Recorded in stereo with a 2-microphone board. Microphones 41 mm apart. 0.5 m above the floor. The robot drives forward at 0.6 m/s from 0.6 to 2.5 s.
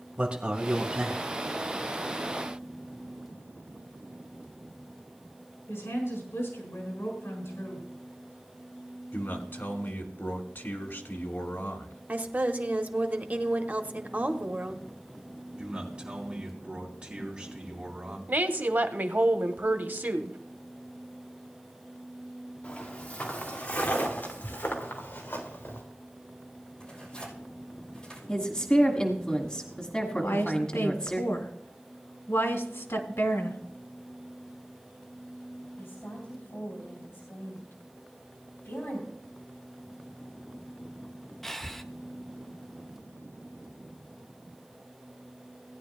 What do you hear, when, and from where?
0.2 s a man speaking: 25° right (ahead or behind), 2 m; by 1.2 s 20° right (ahead or behind), 2.5 m
5.7 s a woman speaking: 70° left (ahead or behind), 4 m
9.1 s a man speaking: 55° left (ahead or behind), 1.6 m
12.1 s a woman speaking: 40° right (ahead or behind), 0.9 m
15.6 s a man speaking: 25° right (ahead or behind), 3.5 m
18.3 s a woman speaking: 50° right (ahead or behind), 1.0 m
22.6 s footsteps: 30° left (ahead or behind), 2.5 m; by 25.8 s 60° left (ahead or behind), 3.5 m
26.8 s tearing paper: 20° left (ahead or behind), 5 m
28.3 s a woman speaking: 20° left (ahead or behind), 1.2 m
30.2 s a woman speaking: 70° left (ahead or behind), 1.7 m
35.8 s a woman speaking: 65° left (ahead or behind), 3 m
41.4 s breathing: 5° left (ahead or behind), 0.5 m